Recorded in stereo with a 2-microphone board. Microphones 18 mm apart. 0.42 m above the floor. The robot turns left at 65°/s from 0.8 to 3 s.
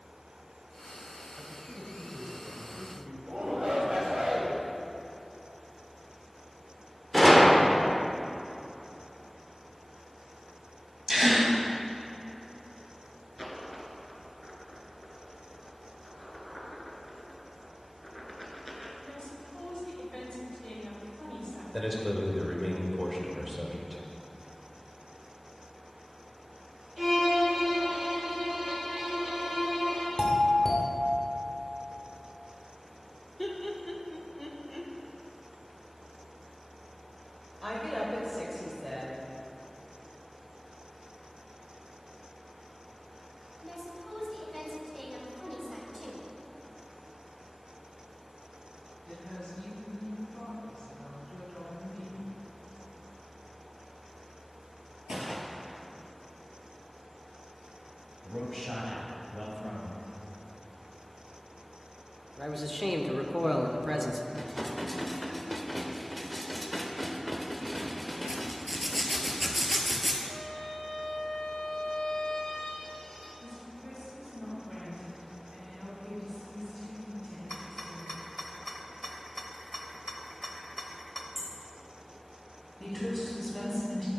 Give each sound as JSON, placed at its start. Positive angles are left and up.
{"t": 1.4, "sound": "a man speaking", "azimuth_deg": -50, "distance_m": 1.6}
{"t": 3.3, "sound": "a shout", "side_deg": -60, "distance_m": 2.5}
{"t": 7.1, "sound": "a gunshot", "side_deg": 20, "distance_m": 0.8}
{"t": 11.1, "sound": "a gasp", "side_deg": -35, "distance_m": 1.6}
{"t": 13.4, "sound": "a dropped coin", "side_deg": 10, "distance_m": 1.5}
{"t": 19.0, "sound": "a woman speaking", "side_deg": 55, "distance_m": 2.0}
{"t": 21.7, "sound": "a man speaking", "side_deg": -5, "distance_m": 1.5}
{"t": 27.0, "sound": "a violin", "side_deg": -35, "distance_m": 3.5}
{"t": 30.2, "sound": "a doorbell", "side_deg": 30, "distance_m": 1.7}
{"t": 33.4, "sound": "laughter", "side_deg": 15, "distance_m": 0.9}
{"t": 37.6, "sound": "a woman speaking", "side_deg": 0, "distance_m": 1.4}
{"t": 43.6, "sound": "a woman speaking", "side_deg": -15, "distance_m": 2.5}
{"t": 49.0, "sound": "a woman speaking", "side_deg": 70, "distance_m": 3.5}
{"t": 55.1, "sound": "a gunshot", "side_deg": -25, "distance_m": 1.4}
{"t": 58.2, "sound": "a man speaking", "side_deg": 20, "distance_m": 2.5}
{"t": 62.4, "sound": "a man speaking", "side_deg": -10, "distance_m": 0.8}
{"t": 64.3, "sound": "dishes clattering", "side_deg": 5, "distance_m": 0.9}
{"t": 68.3, "sound": "a zipper", "side_deg": -10, "distance_m": 1.2}
{"t": 70.2, "sound": "a violin", "side_deg": 55, "distance_m": 2.0}
{"t": 73.4, "sound": "a woman speaking", "side_deg": -20, "distance_m": 3.5}
{"t": 77.5, "sound": "a rattle", "side_deg": 10, "distance_m": 0.9}
{"t": 81.3, "sound": "hammering", "side_deg": -10, "distance_m": 3.5}
{"t": 82.8, "sound": "a woman speaking", "side_deg": 20, "distance_m": 3.5}